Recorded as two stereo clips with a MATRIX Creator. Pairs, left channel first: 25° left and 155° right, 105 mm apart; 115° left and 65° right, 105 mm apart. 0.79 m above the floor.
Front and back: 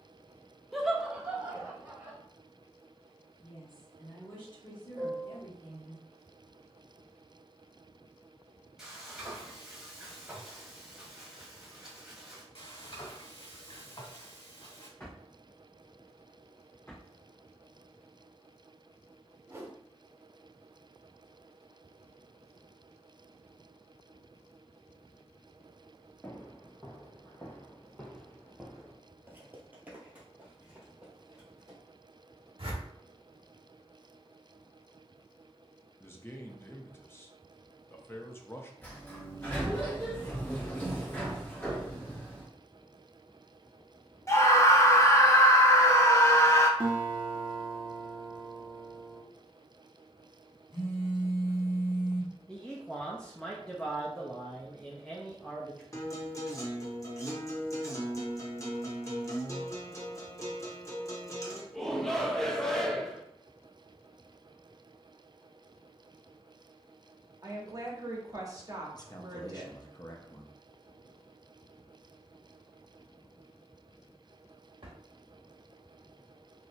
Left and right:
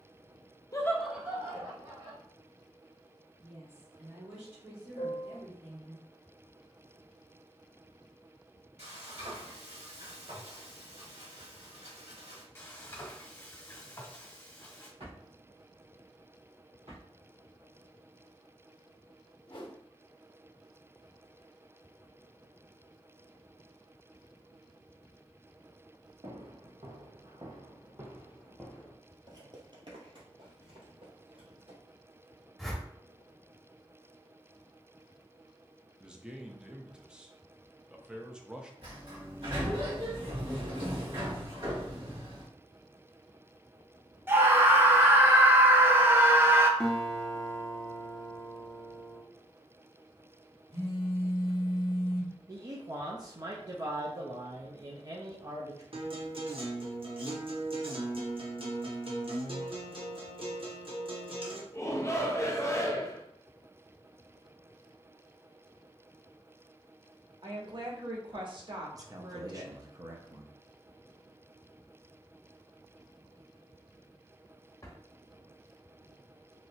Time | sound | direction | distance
0.7 | laughter | 110° left | 0.7 m
3.4 | a woman speaking | 25° right | 1.4 m
5.0 | a piano | 120° left | 0.6 m
8.8 | frying | 70° right | 1.4 m
12.6 | frying | 45° left | 1.4 m
15.0 | a drawer | 45° right | 1.4 m
19.5 | a whoosh | 145° left | 0.7 m
26.2 | footsteps | 50° right | 1.9 m
29.3 | footsteps | 95° right | 1.0 m
32.6 | a whoosh | 160° right | 0.8 m
36.0 | a man speaking | straight ahead | 0.5 m
38.8 | a sliding door | 45° right | 1.8 m
44.3 | a scream | 20° right | 0.7 m
46.8 | a guitar | 165° right | 0.7 m
50.7 | a phone buzzing | 40° right | 1.9 m
52.5 | a man speaking | 55° right | 0.5 m
55.9 | a guitar | 40° right | 0.7 m
61.7 | a shout | 105° left | 0.6 m
67.4 | a woman speaking | 105° right | 1.0 m
68.9 | a man speaking | 20° right | 0.6 m
74.8 | a drawer | 170° left | 0.7 m